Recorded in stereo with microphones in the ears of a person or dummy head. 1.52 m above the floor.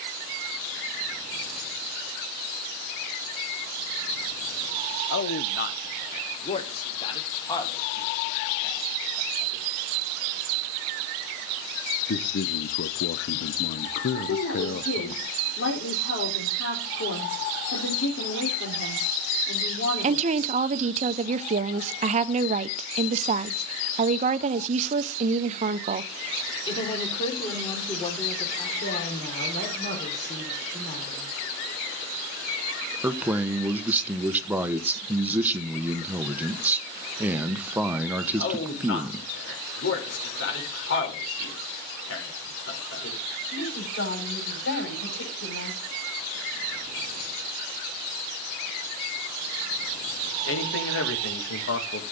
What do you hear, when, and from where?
5.1 s a man speaking: 80° left, 0.8 m; by 9.7 s 15° left (ahead or behind), 3.5 m
12.1 s a man speaking: 50° left (ahead or behind), 0.7 m
14.2 s a woman speaking: 85° left, 4 m
20.0 s a woman speaking: 35° right (ahead or behind), 0.6 m
26.7 s a woman speaking: 30° left (ahead or behind), 4 m
28.8 s a woman speaking: 45° left (ahead or behind), 4.5 m
33.0 s a man speaking: 5° right (ahead or behind), 0.9 m
38.4 s a man speaking: 80° left, 4.5 m
43.5 s a woman speaking: 70° left (ahead or behind), 6 m
50.5 s a man speaking: 85° left, 2 m